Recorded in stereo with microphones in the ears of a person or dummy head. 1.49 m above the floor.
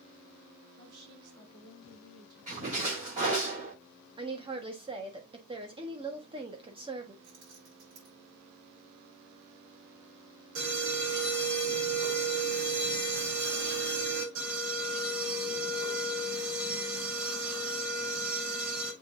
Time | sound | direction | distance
0.8 | a woman speaking | 80° right | 5 m
2.5 | a splash | 35° right (ahead or behind) | 4 m
4.2 | a woman speaking | 25° right (ahead or behind) | 1.4 m
7.2 | keys jangling | 65° right (ahead or behind) | 5.5 m
10.6 | an alarm | 55° right (ahead or behind) | 4 m
14.3 | an alarm | 70° right (ahead or behind) | 5.5 m